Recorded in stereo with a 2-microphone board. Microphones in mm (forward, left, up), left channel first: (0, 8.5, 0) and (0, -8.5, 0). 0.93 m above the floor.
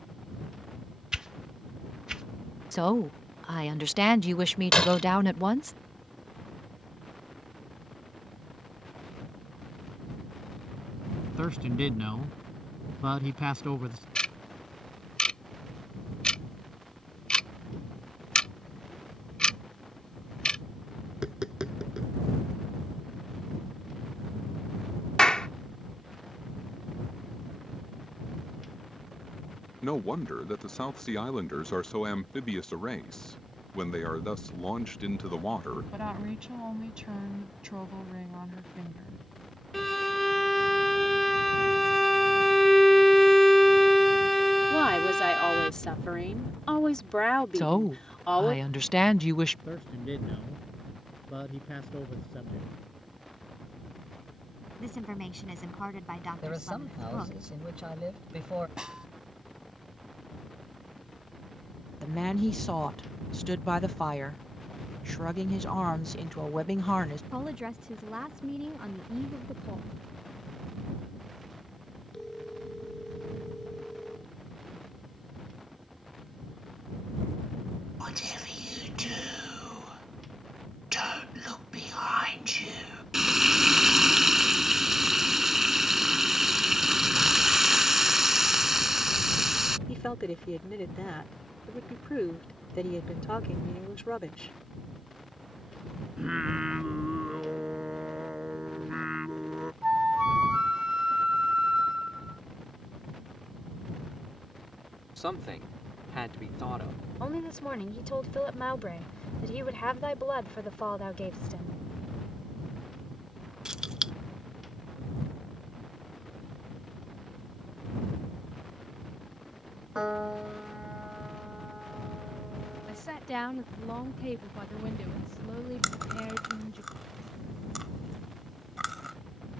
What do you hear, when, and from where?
1.1 s a whoosh: 45° right (ahead or behind)
2.7 s a woman speaking: 10° right (ahead or behind)
4.7 s breaking glass: 60° left (ahead or behind)
11.4 s a man speaking: 55° right (ahead or behind)
14.2 s ticking: 75° left (ahead or behind)
21.1 s tapping: 45° right (ahead or behind)
25.2 s a clap: 60° left (ahead or behind)
29.8 s a man speaking: 30° left (ahead or behind)
35.9 s a woman speaking: 55° right (ahead or behind)
39.7 s a violin: 5° left (ahead or behind)
44.7 s a woman speaking: 45° left (ahead or behind)
47.5 s a woman speaking: 25° left (ahead or behind)
49.6 s a man speaking: 30° left (ahead or behind)
54.8 s a woman speaking: 5° right (ahead or behind)
56.4 s a man speaking: 55° right (ahead or behind)
58.8 s a snare drum: 55° right (ahead or behind)
62.0 s a woman speaking: 15° left (ahead or behind)
67.3 s a woman speaking: 45° right (ahead or behind)
72.1 s a phone ringing: 25° left (ahead or behind)
78.0 s whispering: 30° right (ahead or behind)
83.1 s frying: 25° right (ahead or behind)
89.9 s a woman speaking: 65° left (ahead or behind)
96.2 s singing: 45° right (ahead or behind)
99.8 s a flute: 75° right (ahead or behind)
105.2 s a man speaking: 5° right (ahead or behind)
107.2 s a woman speaking: 80° left
113.7 s keys jangling: 45° right (ahead or behind)
120.0 s a piano: 50° right (ahead or behind)
122.9 s a woman speaking: 15° left (ahead or behind)
125.8 s chewing: 10° right (ahead or behind)